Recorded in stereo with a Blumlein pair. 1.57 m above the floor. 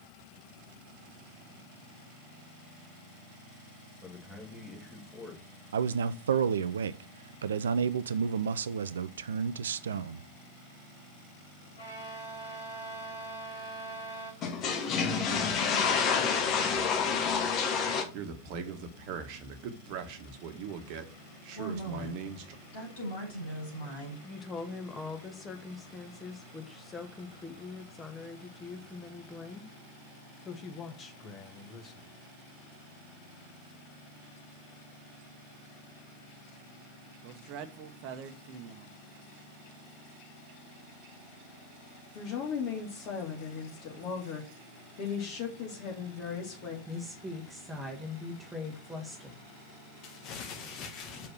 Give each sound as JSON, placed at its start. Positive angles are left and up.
{"t": 4.0, "sound": "a man speaking", "azimuth_deg": 10, "distance_m": 2.5}
{"t": 5.7, "sound": "a man speaking", "azimuth_deg": -65, "distance_m": 0.6}
{"t": 11.8, "sound": "a violin", "azimuth_deg": 65, "distance_m": 5.0}
{"t": 14.4, "sound": "a toilet flushing", "azimuth_deg": 35, "distance_m": 1.4}
{"t": 18.1, "sound": "a man speaking", "azimuth_deg": -45, "distance_m": 1.4}
{"t": 21.6, "sound": "a woman speaking", "azimuth_deg": 60, "distance_m": 4.5}
{"t": 24.2, "sound": "a woman speaking", "azimuth_deg": 15, "distance_m": 1.5}
{"t": 30.4, "sound": "a man speaking", "azimuth_deg": 25, "distance_m": 1.6}
{"t": 37.2, "sound": "a man speaking", "azimuth_deg": -40, "distance_m": 1.0}
{"t": 42.1, "sound": "a woman speaking", "azimuth_deg": 40, "distance_m": 3.0}
{"t": 46.9, "sound": "a woman speaking", "azimuth_deg": -5, "distance_m": 1.6}
{"t": 50.0, "sound": "crumpling", "azimuth_deg": 35, "distance_m": 1.4}